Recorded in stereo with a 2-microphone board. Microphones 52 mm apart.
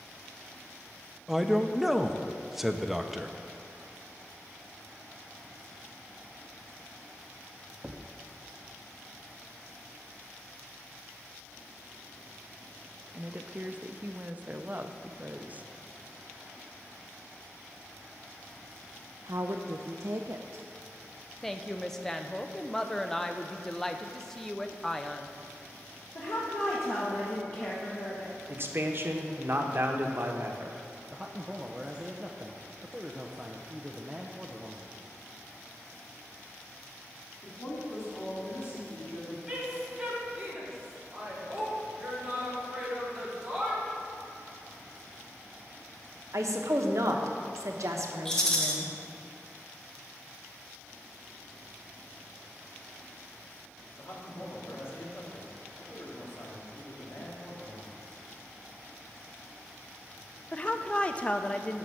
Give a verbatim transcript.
I don't know, said the doctor. And it appears that he wins their love because how would you take it? Thank you, Miss Stanhope, and Mother and I would be delighted to see you at Ion. But how can I tell that I didn't care for her? Expansion not bounded by matter. The hot and boma were as they had left them, but there was no sign of either the man or the woman. The point was all in the sea. Mister Venus, I hope you're not afraid of the dark. I suppose not, said Jasper Senior. But how could I tell that I didn't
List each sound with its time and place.
1.3 s a man speaking: 5° right (ahead or behind), 0.5 m
7.8 s a thud: 10° right (ahead or behind), 0.6 m
13.1 s a woman speaking: 30° right (ahead or behind), 0.5 m
19.2 s a woman speaking: 80° right, 0.5 m
21.4 s a woman speaking: 5° left (ahead or behind), 0.6 m
26.1 s a woman speaking: 50° left (ahead or behind), 1.3 m
28.5 s a man speaking: 45° right (ahead or behind), 0.8 m
31.1 s a man speaking: 20° right (ahead or behind), 0.6 m
37.4 s a woman speaking: 60° left (ahead or behind), 2.5 m
39.5 s a woman speaking: 15° right (ahead or behind), 3 m
46.3 s a woman speaking: 80° right, 1.0 m
48.2 s a rattle: 20° left (ahead or behind), 1.9 m
54.0 s a man speaking: 55° left (ahead or behind), 2 m
60.5 s a woman speaking: 25° left (ahead or behind), 0.6 m